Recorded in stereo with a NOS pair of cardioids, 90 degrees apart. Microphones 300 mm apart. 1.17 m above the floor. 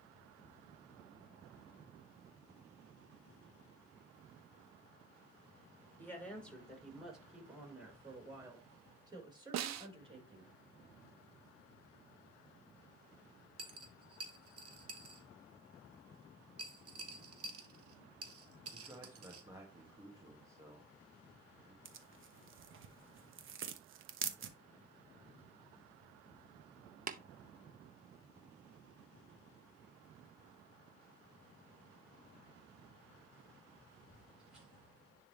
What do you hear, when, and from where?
6.0 s a woman speaking: 5° left, 4 m; by 10.5 s 20° right, 5.5 m
9.5 s a snare drum: 60° right, 0.8 m
13.6 s a dropped coin: 50° right, 1.7 m
18.7 s a man speaking: 10° right, 1.9 m
21.9 s tearing paper: 40° right, 1.0 m
27.1 s tapping: 30° right, 0.7 m
34.0 s footsteps: straight ahead, 6 m